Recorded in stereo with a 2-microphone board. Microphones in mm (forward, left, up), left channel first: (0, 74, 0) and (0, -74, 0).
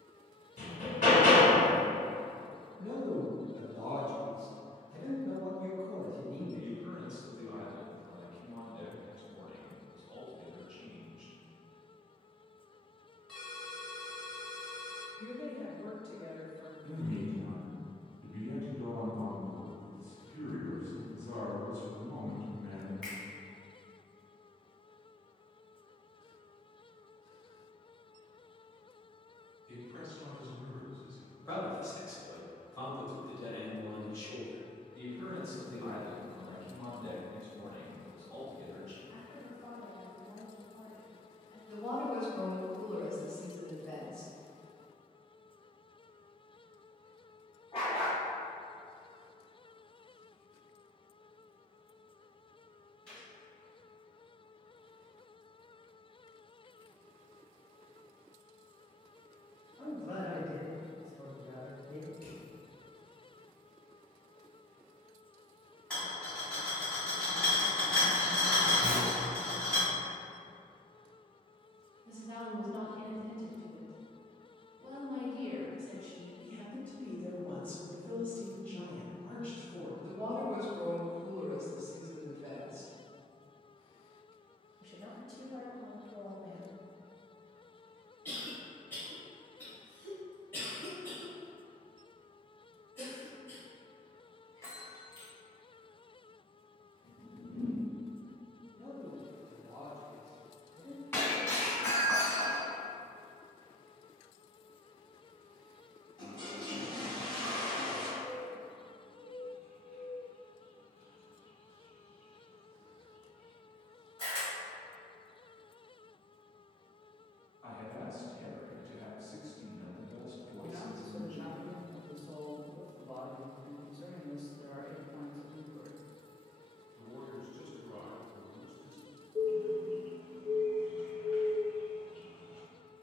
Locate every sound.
0.6 s hammering: 60° left (ahead or behind), 1.9 m
2.8 s a man speaking: 15° left (ahead or behind), 1.9 m
6.6 s a man speaking: 5° right (ahead or behind), 1.0 m
13.3 s a ringtone: 5° left (ahead or behind), 1.0 m
15.2 s a woman speaking: 40° left (ahead or behind), 1.1 m
16.8 s a man speaking: 20° left (ahead or behind), 1.5 m
23.0 s a finger snap: 5° left (ahead or behind), 1.7 m
29.7 s a woman speaking: 50° left (ahead or behind), 1.9 m
31.4 s a man speaking: 20° left (ahead or behind), 1.2 m
34.9 s a man speaking: centre (ahead or behind), 1.4 m
39.1 s a woman speaking: 30° left (ahead or behind), 1.3 m
41.7 s a woman speaking: 5° left (ahead or behind), 1.0 m
47.7 s a dog barking: 40° left (ahead or behind), 0.7 m
53.1 s a gunshot: 5° left (ahead or behind), 1.3 m
59.8 s a man speaking: 10° left (ahead or behind), 1.8 m
62.2 s a drawer: 85° left, 1.2 m
65.9 s a rattle: 5° left (ahead or behind), 1.6 m
68.8 s a whoosh: 10° right (ahead or behind), 1.0 m
72.0 s a woman speaking: 20° right (ahead or behind), 0.9 m
76.4 s a woman speaking: 10° left (ahead or behind), 1.3 m
80.0 s a woman speaking: 20° right (ahead or behind), 0.9 m
84.8 s a woman speaking: centre (ahead or behind), 1.1 m
88.2 s a cough: 15° left (ahead or behind), 1.0 m
94.6 s a bell: 20° left (ahead or behind), 0.7 m
97.0 s a whoosh: 25° left (ahead or behind), 0.9 m
98.7 s a man speaking: 25° right (ahead or behind), 1.7 m
101.1 s breaking glass: 15° left (ahead or behind), 1.6 m
106.2 s a toilet flushing: 35° left (ahead or behind), 1.4 m
108.2 s a bird: 35° left (ahead or behind), 1.6 m
114.2 s a camera shutter: 35° left (ahead or behind), 1.2 m
117.6 s a man speaking: 20° left (ahead or behind), 1.1 m
120.6 s a man speaking: centre (ahead or behind), 0.9 m
127.0 s a man speaking: 10° left (ahead or behind), 1.9 m
129.3 s a bird: 10° right (ahead or behind), 0.5 m